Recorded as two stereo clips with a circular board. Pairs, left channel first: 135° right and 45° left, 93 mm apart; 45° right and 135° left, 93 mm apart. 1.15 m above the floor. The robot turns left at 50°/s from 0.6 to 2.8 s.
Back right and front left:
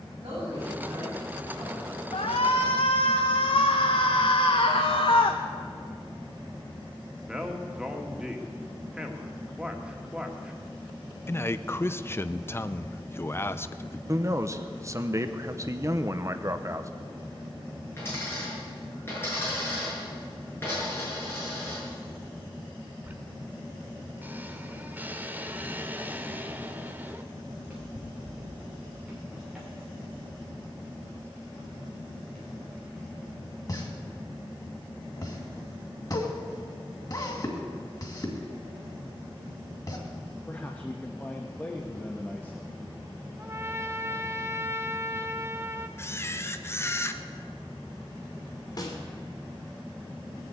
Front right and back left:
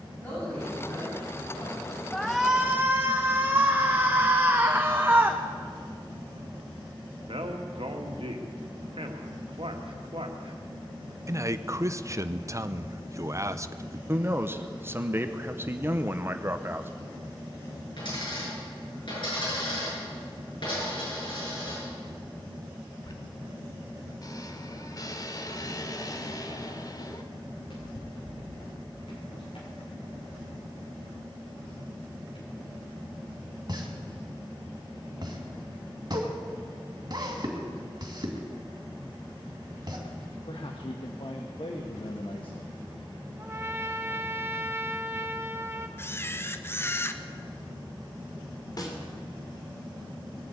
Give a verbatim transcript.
In a Christian tongue, you asked. Who knows? Someday perhaps a young one might drop out. Perhaps we can find play for them tonight.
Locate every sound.
0.2 s a man speaking: 25° left, 7.5 m; by 2.0 s 45° right, 7.5 m
2.1 s a shout: 125° right, 0.8 m; by 5.4 s 160° right, 0.8 m
7.3 s a man speaking: 125° left, 1.8 m
11.3 s a man speaking: 170° left, 0.6 m
14.1 s a man speaking: 85° left, 0.8 m
18.0 s a dropped coin: 70° right, 8 m
23.0 s a squeak: 20° right, 1.0 m
27.5 s running footsteps: 30° right, 4.5 m; by 33.3 s 65° right, 6.5 m
33.7 s a pop: 175° left, 2.5 m
40.5 s a man speaking: 65° right, 1.3 m
43.4 s a trumpet: 90° left, 1.0 m
46.0 s a camera shutter: 90° right, 0.8 m
48.8 s a snare drum: 90° right, 2.5 m